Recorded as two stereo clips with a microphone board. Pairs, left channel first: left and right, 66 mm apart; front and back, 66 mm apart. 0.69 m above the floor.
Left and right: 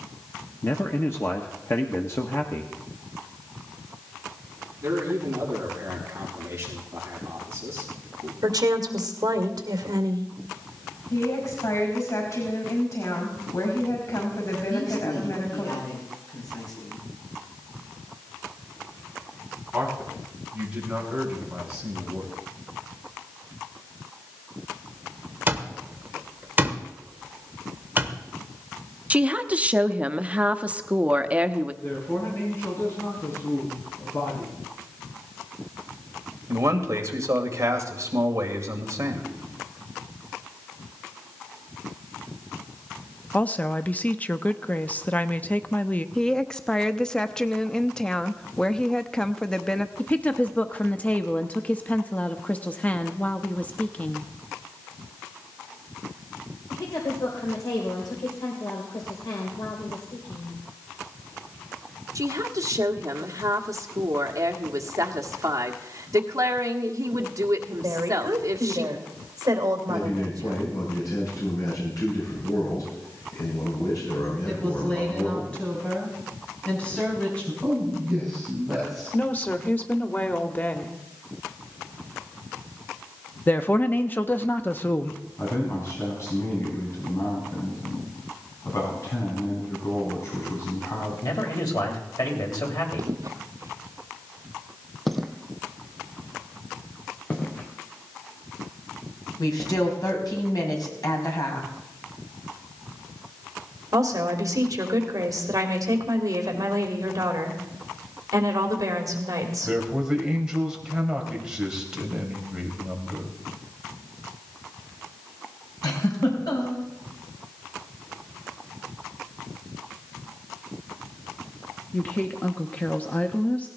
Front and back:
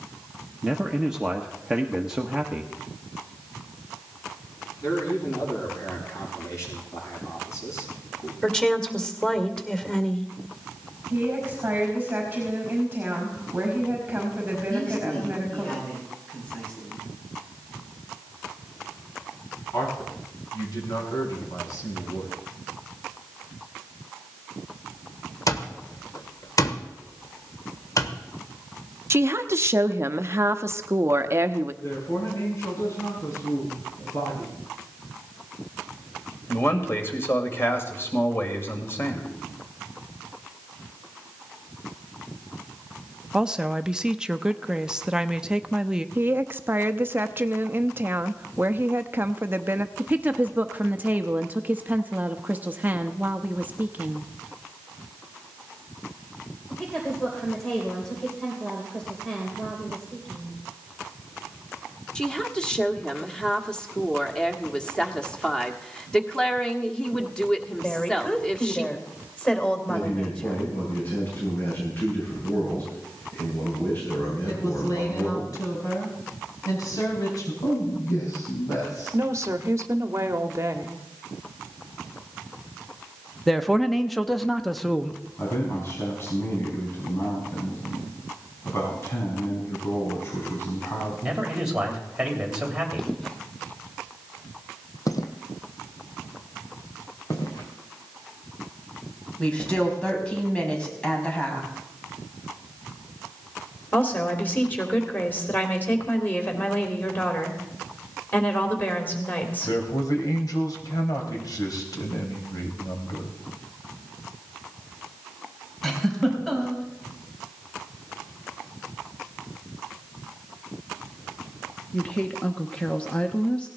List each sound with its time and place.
0.6 s a man speaking: 105° left, 1.1 m
4.8 s a man speaking: 40° right, 6 m
8.4 s a woman speaking: 80° right, 1.9 m
11.1 s a woman speaking: 115° left, 5.5 m
14.7 s a man speaking: 70° left, 9.5 m
19.7 s a man speaking: 15° right, 5.5 m
25.5 s an alarm clock: 30° right, 1.3 m
29.1 s a woman speaking: 150° right, 0.7 m
31.8 s a man speaking: 40° left, 8.5 m
36.5 s a man speaking: 50° right, 2.5 m
43.3 s a woman speaking: 115° left, 0.7 m
46.1 s a woman speaking: 160° left, 0.7 m
50.0 s a woman speaking: 140° left, 0.8 m
56.7 s a woman speaking: 80° left, 3 m
62.1 s a woman speaking: 75° right, 1.6 m
67.8 s a woman speaking: 70° right, 3 m
69.9 s a man speaking: 60° left, 9 m
74.5 s a woman speaking: 20° left, 5 m
77.6 s a man speaking: straight ahead, 6.5 m
79.1 s a woman speaking: 150° left, 1.4 m
83.5 s a man speaking: 85° left, 0.9 m
85.4 s a man speaking: 45° left, 5 m
91.2 s a man speaking: 105° left, 3.5 m
93.0 s footsteps: 85° right, 1.3 m; by 100.0 s 35° left, 5.5 m
99.4 s a woman speaking: 70° left, 4.5 m
103.9 s a woman speaking: 60° right, 3 m
109.6 s a man speaking: 10° right, 3.5 m
115.8 s a giggle: 85° left, 3.5 m
121.9 s a woman speaking: 50° left, 1.0 m